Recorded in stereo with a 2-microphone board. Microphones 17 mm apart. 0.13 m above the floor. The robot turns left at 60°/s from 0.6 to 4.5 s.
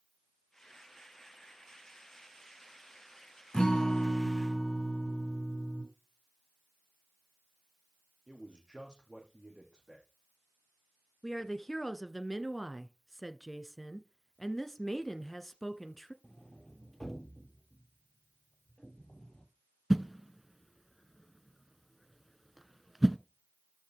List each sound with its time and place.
3.5 s a guitar: 105° left, 4 m; by 5.8 s 45° left, 4 m
8.3 s a man speaking: 75° right (ahead or behind), 6 m
11.2 s a woman speaking: 15° left (ahead or behind), 1.3 m
16.2 s a sliding door: 25° left (ahead or behind), 2.5 m
19.9 s a whoosh: 5° right (ahead or behind), 0.9 m